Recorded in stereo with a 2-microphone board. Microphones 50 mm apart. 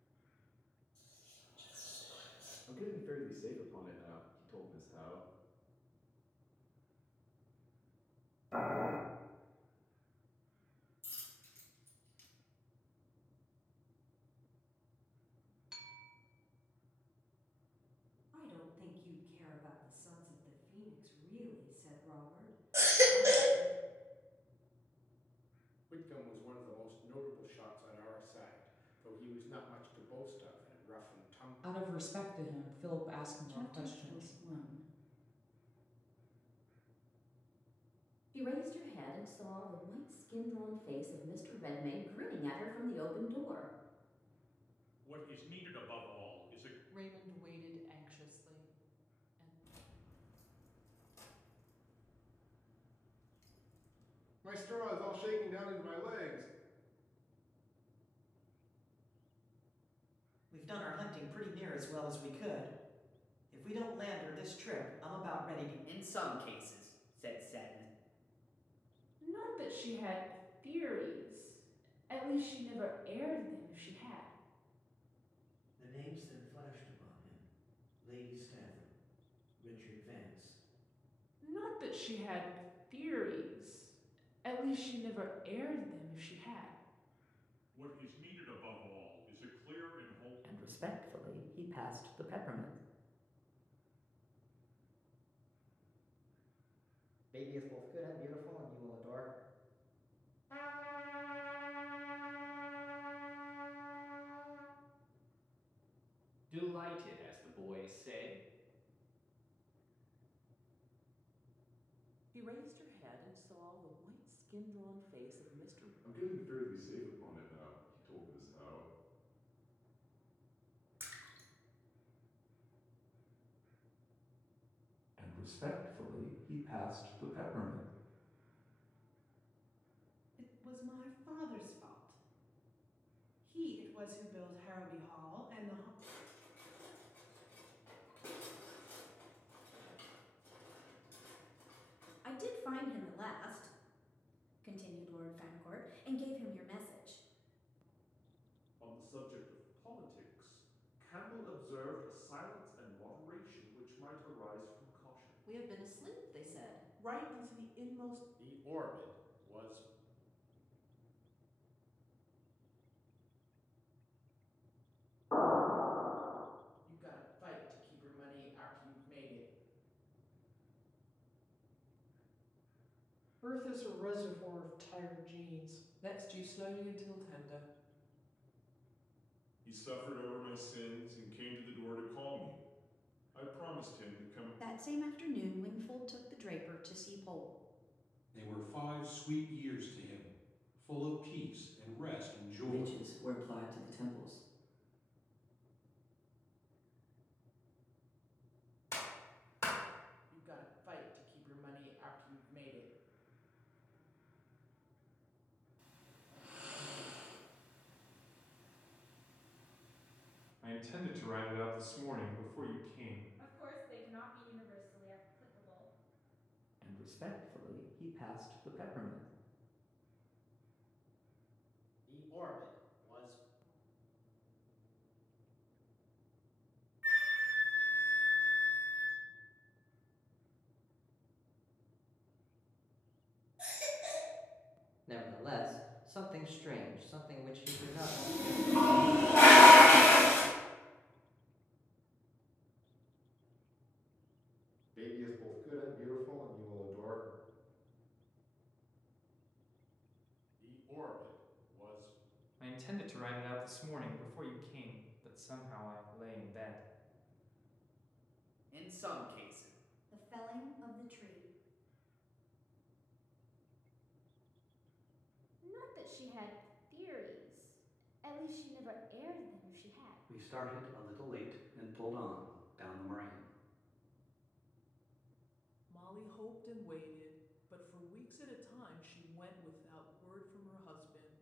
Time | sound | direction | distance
0.9 | whispering | 50° left (ahead or behind) | 0.8 m
2.7 | a man speaking | 40° left (ahead or behind) | 1.6 m
8.5 | boiling | 10° left (ahead or behind) | 1.2 m
11.0 | a dropped coin | 50° left (ahead or behind) | 1.7 m
15.7 | a bell | 10° right (ahead or behind) | 0.7 m
18.3 | a woman speaking | 35° right (ahead or behind) | 1.6 m
22.7 | a baby crying | 75° right (ahead or behind) | 0.6 m
25.9 | a man speaking | 45° left (ahead or behind) | 1.3 m
31.6 | a woman speaking | 5° right (ahead or behind) | 0.7 m
33.5 | a woman speaking | 20° right (ahead or behind) | 1.2 m
38.3 | a woman speaking | 55° left (ahead or behind) | 1.1 m
45.0 | a man speaking | 50° left (ahead or behind) | 0.8 m
46.9 | a woman speaking | 25° right (ahead or behind) | 0.7 m
49.6 | keys jangling | 75° left (ahead or behind) | 0.6 m
54.4 | a man speaking | 25° right (ahead or behind) | 0.7 m
60.5 | a man speaking | 10° right (ahead or behind) | 1.4 m
65.9 | a man speaking | 45° left (ahead or behind) | 1.0 m
69.2 | a woman speaking | 40° right (ahead or behind) | 1.0 m
75.8 | a man speaking | 30° left (ahead or behind) | 1.8 m
81.4 | a woman speaking | 10° right (ahead or behind) | 0.7 m
87.7 | a man speaking | 60° right (ahead or behind) | 1.3 m
90.4 | a man speaking | 40° right (ahead or behind) | 0.6 m
97.3 | a man speaking | 30° right (ahead or behind) | 0.7 m
100.5 | a trumpet | 50° left (ahead or behind) | 0.7 m
106.5 | a man speaking | 25° right (ahead or behind) | 1.0 m
112.3 | a woman speaking | 60° right (ahead or behind) | 0.5 m
116.0 | a man speaking | 75° left (ahead or behind) | 1.4 m
121.0 | a splash | 55° right (ahead or behind) | 1.0 m
125.2 | a man speaking | 35° right (ahead or behind) | 1.5 m
130.4 | a woman speaking | 35° right (ahead or behind) | 1.0 m
136.0 | a drawer | 55° left (ahead or behind) | 1.7 m
142.2 | a woman speaking | 25° left (ahead or behind) | 1.0 m
148.8 | a man speaking | 55° left (ahead or behind) | 1.0 m
155.5 | a woman speaking | 20° right (ahead or behind) | 0.8 m
157.0 | a woman speaking | 50° right (ahead or behind) | 0.7 m
158.4 | a man speaking | 45° right (ahead or behind) | 0.6 m
165.3 | an explosion | 50° left (ahead or behind) | 1.6 m
166.9 | a woman speaking | 15° left (ahead or behind) | 1.2 m
173.4 | a woman speaking | 10° left (ahead or behind) | 1.7 m
176.0 | a woman speaking | 35° left (ahead or behind) | 1.0 m
179.7 | a man speaking | 50° left (ahead or behind) | 1.3 m
184.6 | a woman speaking | 20° left (ahead or behind) | 0.6 m
188.3 | a man speaking | 45° left (ahead or behind) | 1.7 m
192.6 | a man speaking | 55° left (ahead or behind) | 1.5 m
198.9 | a clap | 75° left (ahead or behind) | 1.8 m
200.3 | a woman speaking | 45° right (ahead or behind) | 0.8 m
205.8 | snoring | 30° right (ahead or behind) | 0.7 m
210.6 | a man speaking | 15° left (ahead or behind) | 1.5 m
213.4 | a woman speaking | 45° left (ahead or behind) | 1.8 m
216.8 | a man speaking | 10° right (ahead or behind) | 0.5 m
222.1 | a man speaking | 70° left (ahead or behind) | 1.2 m
227.0 | a flute | 45° right (ahead or behind) | 0.9 m
233.6 | a baby crying | 20° right (ahead or behind) | 1.3 m
235.1 | a man speaking | 20° right (ahead or behind) | 0.8 m
237.7 | a toilet flushing | 80° left | 2 m
245.0 | a man speaking | 5° right (ahead or behind) | 1.4 m
250.6 | a man speaking | 60° right (ahead or behind) | 1.1 m
252.6 | a man speaking | centre (ahead or behind) | 1.0 m
258.7 | a man speaking | 50° right (ahead or behind) | 0.8 m
260.1 | a woman speaking | 30° right (ahead or behind) | 1.3 m
265.6 | a woman speaking | 75° right (ahead or behind) | 0.6 m
270.3 | a man speaking | 35° right (ahead or behind) | 0.9 m
275.9 | a woman speaking | 40° left (ahead or behind) | 0.7 m